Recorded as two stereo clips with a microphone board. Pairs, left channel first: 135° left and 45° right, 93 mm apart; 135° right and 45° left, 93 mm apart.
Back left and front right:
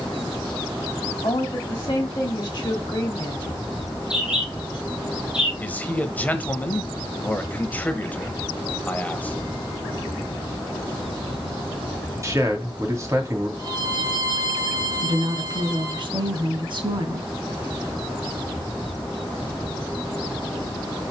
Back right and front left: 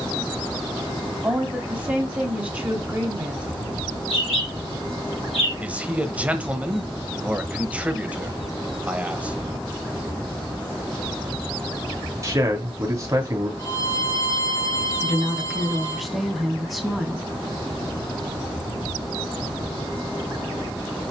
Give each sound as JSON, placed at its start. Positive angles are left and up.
{"t": 1.2, "sound": "a woman speaking", "azimuth_deg": 110, "distance_m": 1.4}
{"t": 4.1, "sound": "a bird", "azimuth_deg": -125, "distance_m": 2.0}
{"t": 5.6, "sound": "a man speaking", "azimuth_deg": 95, "distance_m": 1.1}
{"t": 12.2, "sound": "a man speaking", "azimuth_deg": 0, "distance_m": 2.5}
{"t": 13.6, "sound": "a violin", "azimuth_deg": -85, "distance_m": 3.0}
{"t": 15.0, "sound": "a woman speaking", "azimuth_deg": -45, "distance_m": 2.5}